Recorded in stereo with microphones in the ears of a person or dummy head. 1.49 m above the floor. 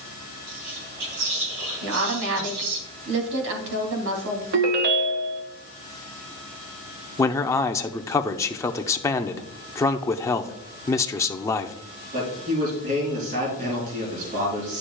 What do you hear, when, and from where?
0.5 s whispering: 60° right (ahead or behind), 3.5 m
1.8 s a woman speaking: 70° right (ahead or behind), 3 m
4.5 s a ringtone: 50° right (ahead or behind), 0.8 m
7.2 s a man speaking: 15° left (ahead or behind), 0.5 m
12.1 s a man speaking: 45° right (ahead or behind), 4 m